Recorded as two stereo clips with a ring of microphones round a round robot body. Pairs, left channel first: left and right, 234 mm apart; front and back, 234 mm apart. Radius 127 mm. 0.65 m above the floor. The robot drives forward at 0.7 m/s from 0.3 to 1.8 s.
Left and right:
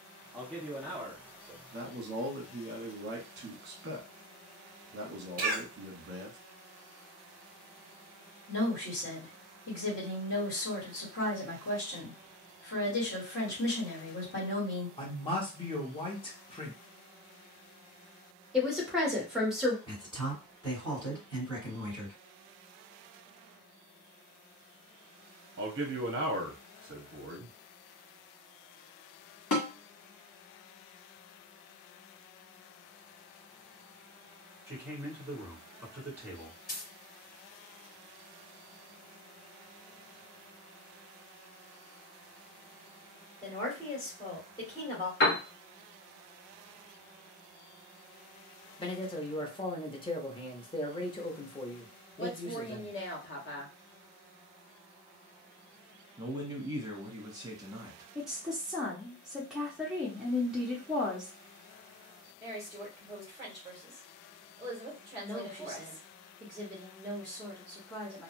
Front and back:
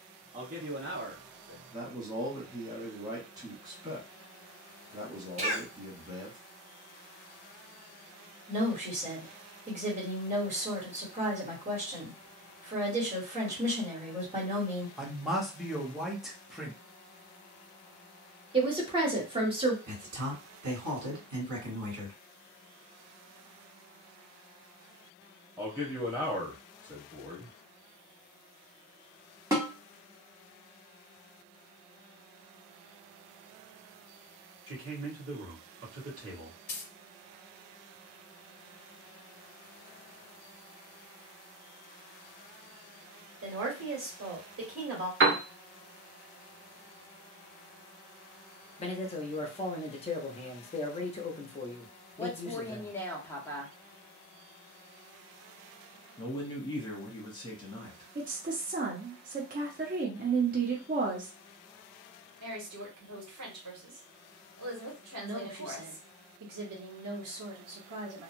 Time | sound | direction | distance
0.3 | a man speaking | straight behind | 0.5 m
1.7 | a man speaking | 105° right | 1.1 m
5.4 | a cough | 125° right | 0.8 m
8.5 | a woman speaking | 120° left | 1.7 m
15.0 | a man speaking | 95° left | 0.9 m
18.5 | a woman speaking | 175° right | 1.0 m
19.9 | a man speaking | 165° left | 2 m
25.6 | a man speaking | 100° right | 0.7 m
29.5 | a snare drum | 105° left | 1.2 m
34.7 | a man speaking | 165° right | 1.8 m
36.7 | a dropped coin | 40° left | 1.1 m
43.4 | a woman speaking | 165° left | 1.9 m
45.2 | a piano | 145° left | 0.9 m
48.8 | a man speaking | 40° left | 0.8 m
52.2 | a woman speaking | 75° left | 1.2 m
56.2 | a man speaking | 40° right | 1.0 m
58.1 | a woman speaking | 175° right | 0.7 m
62.4 | a woman speaking | 165° right | 1.4 m
65.2 | a woman speaking | 170° left | 1.5 m